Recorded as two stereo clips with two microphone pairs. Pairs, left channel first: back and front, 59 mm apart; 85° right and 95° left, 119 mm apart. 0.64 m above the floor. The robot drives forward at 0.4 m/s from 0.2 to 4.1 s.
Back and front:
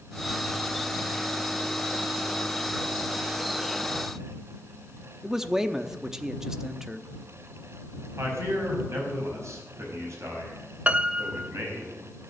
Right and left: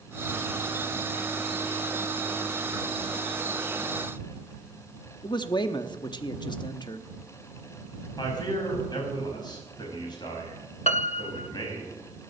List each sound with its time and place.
5.2 s a man speaking: 80° right, 0.9 m
8.2 s a man speaking: 35° right, 5 m
10.9 s a piano: 70° right, 0.6 m